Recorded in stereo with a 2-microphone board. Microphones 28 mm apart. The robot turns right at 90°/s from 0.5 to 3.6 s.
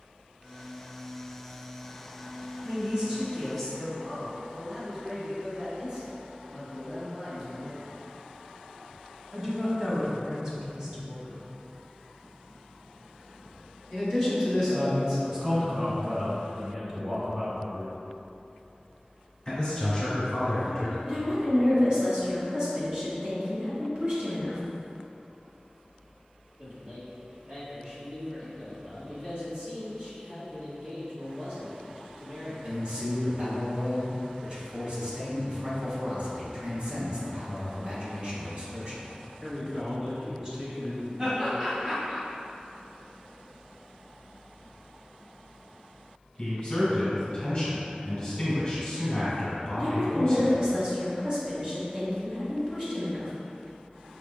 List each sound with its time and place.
2.6 s a woman speaking: 30° right (ahead or behind), 1.1 m; by 3.9 s 5° left (ahead or behind), 1.1 m
4.0 s a man speaking: 20° right (ahead or behind), 1.4 m
9.3 s a woman speaking: 20° right (ahead or behind), 1.1 m
13.9 s a man speaking: 15° right (ahead or behind), 1.5 m
15.3 s a man speaking: 20° right (ahead or behind), 1.2 m
19.4 s a man speaking: 20° left (ahead or behind), 1.6 m
21.1 s a woman speaking: 40° right (ahead or behind), 1.8 m
26.6 s a man speaking: 45° right (ahead or behind), 1.9 m
32.6 s a man speaking: 35° right (ahead or behind), 1.1 m
39.4 s a man speaking: 25° right (ahead or behind), 1.1 m
41.2 s laughter: 20° right (ahead or behind), 1.6 m
46.4 s a man speaking: 15° left (ahead or behind), 1.5 m
49.8 s a woman speaking: 30° right (ahead or behind), 1.2 m